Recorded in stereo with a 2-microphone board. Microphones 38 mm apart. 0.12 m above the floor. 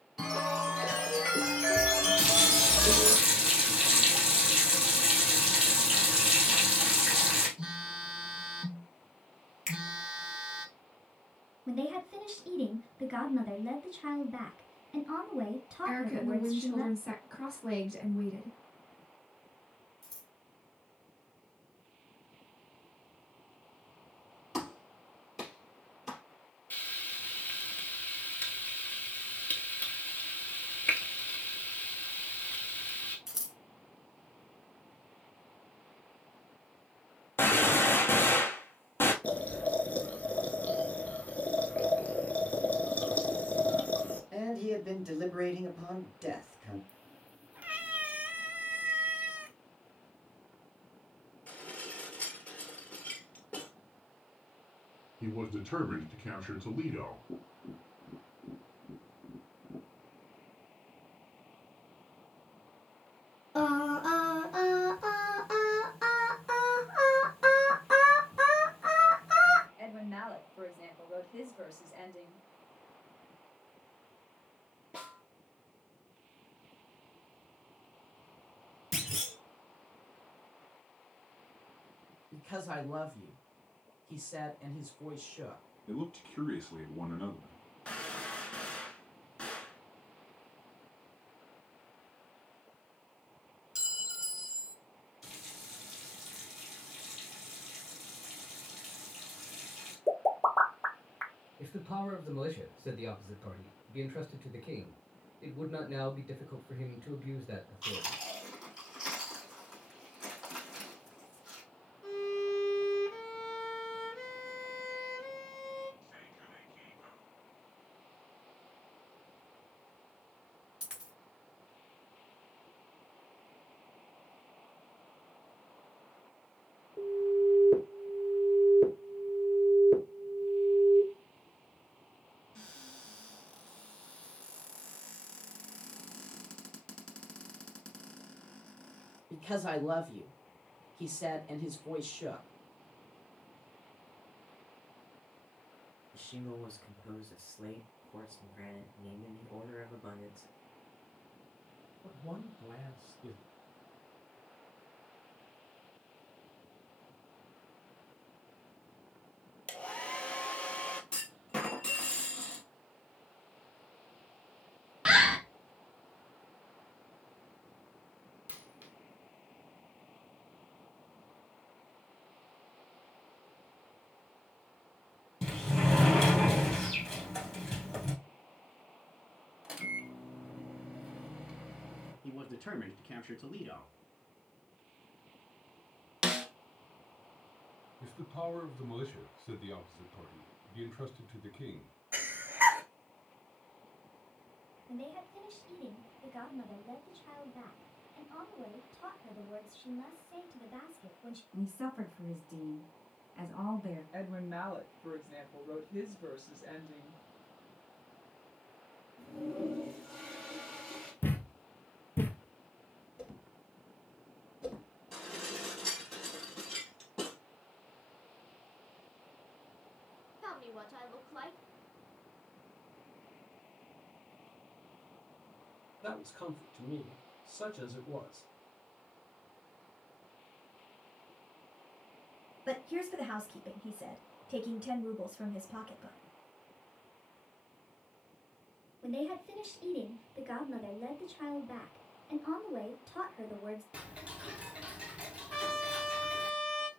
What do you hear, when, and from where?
0.2 s a chime: 15° right (ahead or behind), 3 m
2.2 s a running tap: 15° right (ahead or behind), 2 m
7.6 s a phone buzzing: 20° right (ahead or behind), 0.7 m
9.7 s a finger snap: 5° right (ahead or behind), 3 m
11.7 s a woman speaking: 20° right (ahead or behind), 1.7 m
15.8 s a woman speaking: centre (ahead or behind), 2.5 m
20.0 s scissors: centre (ahead or behind), 2.5 m
24.5 s a clap: 10° right (ahead or behind), 3 m
26.7 s frying: 50° left (ahead or behind), 1.0 m
33.3 s scissors: 10° right (ahead or behind), 0.8 m
37.4 s a gunshot: 80° left, 0.7 m
39.2 s boiling: 45° left (ahead or behind), 0.7 m
44.3 s a man speaking: 10° right (ahead or behind), 1.8 m
46.9 s a cat meowing: 45° right (ahead or behind), 0.6 m
51.5 s dishes clattering: 40° left (ahead or behind), 1.6 m
55.2 s a man speaking: 20° right (ahead or behind), 3.5 m
57.3 s tapping: 5° left (ahead or behind), 1.0 m
63.5 s singing: 5° right (ahead or behind), 1.4 m
69.8 s a woman speaking: 15° right (ahead or behind), 2.5 m
74.9 s a snare drum: 25° right (ahead or behind), 3.5 m
78.9 s a clunk: centre (ahead or behind), 1.8 m
82.3 s a woman speaking: centre (ahead or behind), 2 m
85.9 s a man speaking: 15° left (ahead or behind), 1.2 m
87.8 s a gunshot: 25° left (ahead or behind), 1.1 m
93.8 s a clink: 15° right (ahead or behind), 0.7 m
95.2 s a running tap: 5° right (ahead or behind), 2 m
100.1 s a pop: 20° left (ahead or behind), 0.8 m
101.6 s a man speaking: 20° right (ahead or behind), 2.0 m
107.8 s chewing: 15° right (ahead or behind), 3 m
112.0 s a violin: 10° left (ahead or behind), 0.8 m
116.0 s whispering: 10° right (ahead or behind), 2.5 m
120.8 s a dropped coin: 20° right (ahead or behind), 2 m
127.0 s an alarm: 45° right (ahead or behind), 1.2 m
132.6 s a cupboard door: 25° left (ahead or behind), 1.2 m
139.3 s a woman speaking: 15° right (ahead or behind), 3.5 m
146.1 s a man speaking: 15° left (ahead or behind), 1.6 m
152.0 s a man speaking: 15° right (ahead or behind), 3 m
159.7 s a hair dryer: 35° left (ahead or behind), 0.5 m
161.1 s a clunk: 25° left (ahead or behind), 1.4 m
165.1 s a bird: 25° right (ahead or behind), 0.7 m
168.5 s a dropped coin: 55° right (ahead or behind), 0.7 m
175.4 s a sliding door: 5° left (ahead or behind), 2.5 m
179.6 s a microwave: 15° right (ahead or behind), 1.6 m
182.2 s a man speaking: 25° left (ahead or behind), 1.4 m
186.2 s a snare drum: 20° right (ahead or behind), 0.8 m
188.0 s a man speaking: centre (ahead or behind), 3.5 m
192.1 s breathing: 60° right (ahead or behind), 0.6 m
194.9 s a woman speaking: 15° right (ahead or behind), 3.5 m
201.5 s a woman speaking: 10° right (ahead or behind), 1.7 m
204.1 s a woman speaking: 25° right (ahead or behind), 2.5 m
209.2 s a toilet flushing: 5° left (ahead or behind), 2.5 m
211.2 s a thud: 70° left (ahead or behind), 0.5 m
213.2 s a whoosh: 25° right (ahead or behind), 1.4 m
215.1 s dishes clattering: 5° left (ahead or behind), 2.5 m
220.4 s a woman speaking: 10° right (ahead or behind), 1.1 m
226.0 s a man speaking: 5° left (ahead or behind), 2.5 m
232.7 s a woman speaking: 30° right (ahead or behind), 3 m
239.0 s a woman speaking: 5° right (ahead or behind), 2 m
243.9 s ticking: 30° right (ahead or behind), 0.8 m
245.5 s a trumpet: 5° right (ahead or behind), 2 m